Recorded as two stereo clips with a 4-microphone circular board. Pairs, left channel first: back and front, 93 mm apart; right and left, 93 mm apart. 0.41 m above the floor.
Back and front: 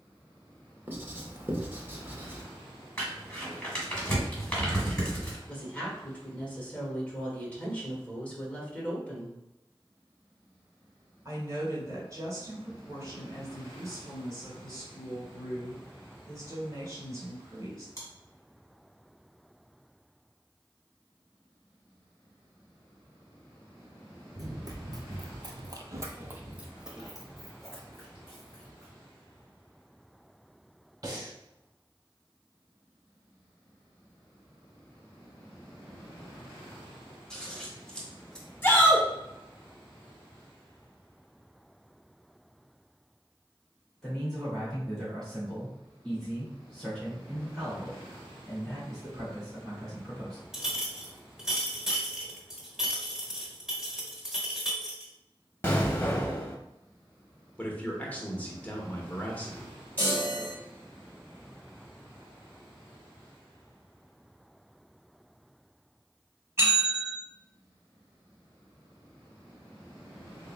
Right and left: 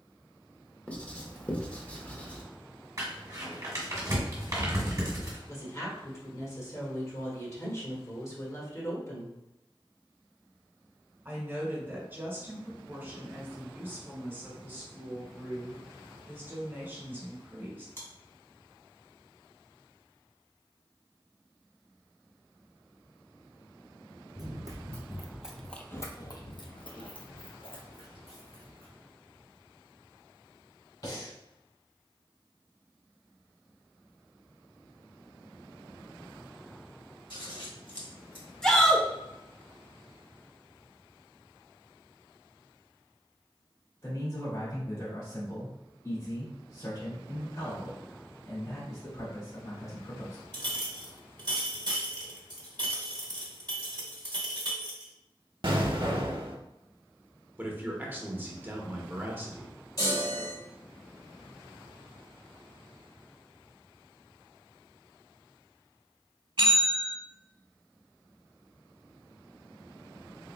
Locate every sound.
0.9 s writing: 30° right, 0.7 m
3.0 s crumpling: 115° left, 1.8 m
5.5 s a woman speaking: 115° right, 1.3 m
11.2 s a woman speaking: 35° left, 1.7 m
18.0 s chewing: 140° right, 1.4 m
24.4 s running footsteps: 50° left, 1.0 m; by 28.9 s 100° right, 2 m
31.0 s breathing: 45° right, 1.1 m
37.3 s scissors: 100° right, 1.0 m
38.6 s a shout: 165° right, 0.9 m
44.0 s a man speaking: 100° right, 1.7 m
50.5 s a clink: 85° left, 1.0 m
55.6 s an explosion: 115° left, 0.7 m
57.6 s a man speaking: 130° left, 0.8 m
60.0 s a chime: 115° right, 1.8 m
66.6 s a bell: 60° left, 0.8 m